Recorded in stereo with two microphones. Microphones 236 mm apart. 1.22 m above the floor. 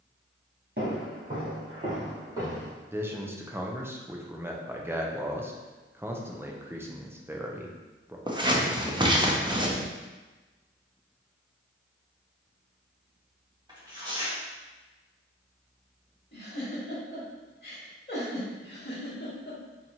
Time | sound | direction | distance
0.8 | footsteps | 45° right (ahead or behind) | 1.7 m
2.9 | a man speaking | 10° right (ahead or behind) | 0.5 m
8.3 | scissors | 20° right (ahead or behind) | 0.5 m
13.7 | tearing paper | 20° right (ahead or behind) | 1.2 m
16.3 | a giggle | 40° left (ahead or behind) | 1.2 m
18.6 | a giggle | 45° left (ahead or behind) | 1.0 m